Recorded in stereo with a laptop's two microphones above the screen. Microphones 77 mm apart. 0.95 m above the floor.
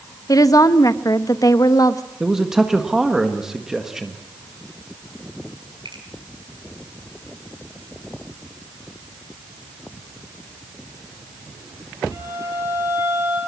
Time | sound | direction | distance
0.3 | a woman speaking | 50° left (ahead or behind) | 1.0 m
2.2 | a man speaking | 5° right (ahead or behind) | 1.5 m
5.8 | a finger snap | 85° right | 6 m
12.1 | a violin | 50° right (ahead or behind) | 8 m